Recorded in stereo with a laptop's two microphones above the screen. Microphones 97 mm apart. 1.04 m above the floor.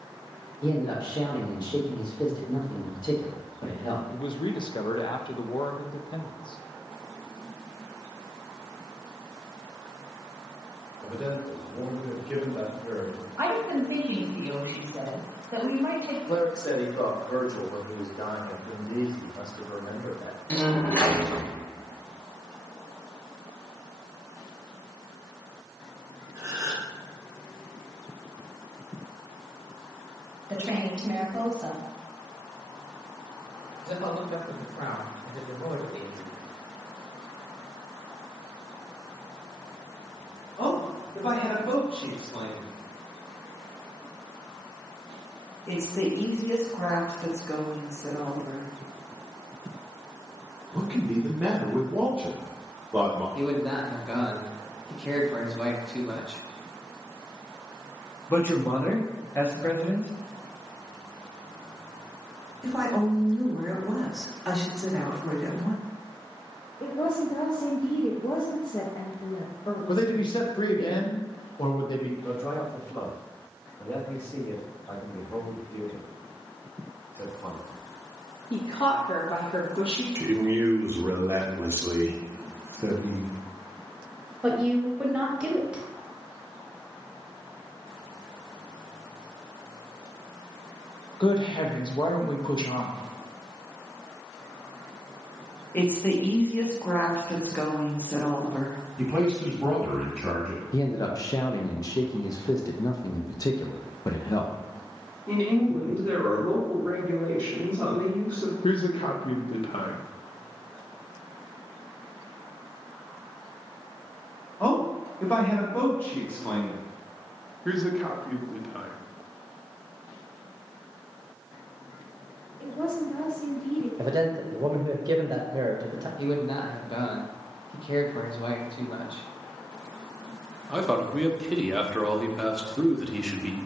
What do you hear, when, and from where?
0.6 s a man speaking: 50° left (ahead or behind), 1.3 m
4.1 s a man speaking: 55° left (ahead or behind), 0.7 m
11.0 s a man speaking: 5° right (ahead or behind), 1.0 m
13.4 s a woman speaking: 25° right (ahead or behind), 1.7 m
16.3 s a man speaking: 45° left (ahead or behind), 1.3 m
20.5 s a door slam: 20° left (ahead or behind), 2.5 m
26.4 s a gasp: 25° right (ahead or behind), 0.7 m
30.5 s a woman speaking: 15° right (ahead or behind), 1.0 m
33.8 s a man speaking: 70° left (ahead or behind), 1.7 m
40.6 s a man speaking: 75° left (ahead or behind), 2 m
45.7 s a woman speaking: 30° left (ahead or behind), 1.4 m
50.7 s a man speaking: 10° right (ahead or behind), 1.0 m
53.4 s a man speaking: centre (ahead or behind), 0.9 m
58.3 s a man speaking: 20° left (ahead or behind), 0.7 m
62.6 s a woman speaking: 5° right (ahead or behind), 2 m
66.8 s a woman speaking: 45° left (ahead or behind), 0.8 m
69.9 s a man speaking: 50° left (ahead or behind), 0.8 m
72.2 s a man speaking: 25° left (ahead or behind), 1.2 m
78.5 s a woman speaking: 65° left (ahead or behind), 1.3 m
80.2 s a man speaking: 25° right (ahead or behind), 0.7 m
84.4 s a woman speaking: 10° right (ahead or behind), 1.1 m
91.2 s a woman speaking: 55° left (ahead or behind), 0.6 m
95.7 s a woman speaking: 20° left (ahead or behind), 0.8 m
99.0 s a man speaking: centre (ahead or behind), 1.5 m
100.7 s a man speaking: 40° left (ahead or behind), 0.6 m
105.3 s a woman speaking: 20° left (ahead or behind), 1.2 m
108.6 s a man speaking: 70° left (ahead or behind), 0.6 m
114.6 s a man speaking: 20° left (ahead or behind), 1.0 m
117.7 s a man speaking: centre (ahead or behind), 0.9 m
122.6 s a woman speaking: 10° left (ahead or behind), 0.9 m
124.0 s a man speaking: 40° right (ahead or behind), 0.6 m
126.2 s a man speaking: 60° left (ahead or behind), 0.8 m
130.7 s a man speaking: centre (ahead or behind), 0.8 m